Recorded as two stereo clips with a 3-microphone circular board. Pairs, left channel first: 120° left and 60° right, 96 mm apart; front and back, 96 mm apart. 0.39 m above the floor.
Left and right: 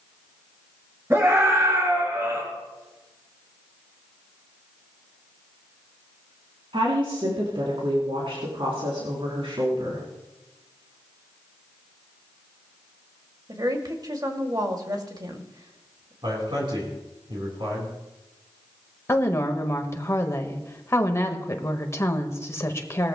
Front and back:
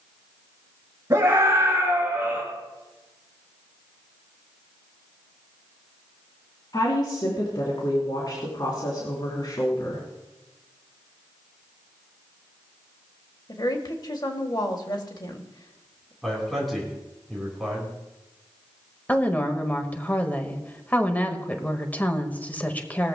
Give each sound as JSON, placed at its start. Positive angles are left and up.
{"t": 1.1, "sound": "a scream", "azimuth_deg": -120, "distance_m": 5.5}
{"t": 6.7, "sound": "a woman speaking", "azimuth_deg": -40, "distance_m": 3.0}
{"t": 13.5, "sound": "a woman speaking", "azimuth_deg": -30, "distance_m": 1.8}
{"t": 16.2, "sound": "a man speaking", "azimuth_deg": -90, "distance_m": 3.5}
{"t": 19.1, "sound": "a woman speaking", "azimuth_deg": 65, "distance_m": 1.4}